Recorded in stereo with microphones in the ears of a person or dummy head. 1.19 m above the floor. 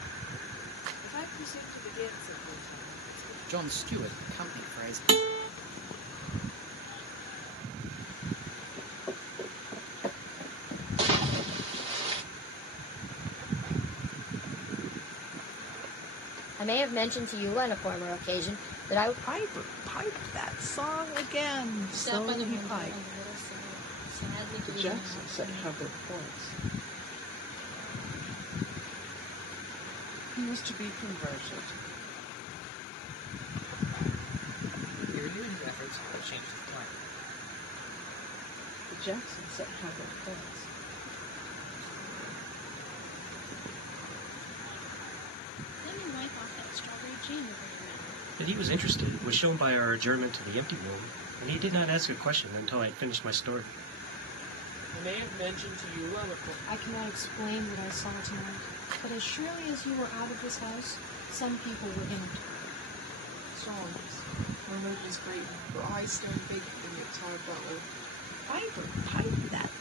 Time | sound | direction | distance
1.0 | a woman speaking | 75° left (ahead or behind) | 1.2 m
3.5 | a man speaking | 50° right (ahead or behind) | 0.8 m
5.1 | a guitar | 35° right (ahead or behind) | 0.8 m
8.8 | footsteps | centre (ahead or behind) | 2.5 m
11.0 | a splash | 30° right (ahead or behind) | 1.7 m
16.6 | a woman speaking | 10° left (ahead or behind) | 0.6 m
19.2 | a woman speaking | centre (ahead or behind) | 0.5 m
21.9 | a woman speaking | 20° right (ahead or behind) | 0.9 m
24.7 | a woman speaking | centre (ahead or behind) | 0.7 m
30.4 | a woman speaking | 5° left (ahead or behind) | 1.2 m
35.1 | a man speaking | 65° left (ahead or behind) | 1.5 m
38.9 | a woman speaking | 5° left (ahead or behind) | 1.3 m
45.8 | a woman speaking | 40° left (ahead or behind) | 0.7 m
48.4 | a man speaking | 75° right (ahead or behind) | 0.9 m
54.9 | a woman speaking | 40° right (ahead or behind) | 2.0 m
56.7 | a woman speaking | 35° left (ahead or behind) | 1.5 m
63.5 | a woman speaking | 20° right (ahead or behind) | 1.9 m
68.5 | a woman speaking | 35° right (ahead or behind) | 0.9 m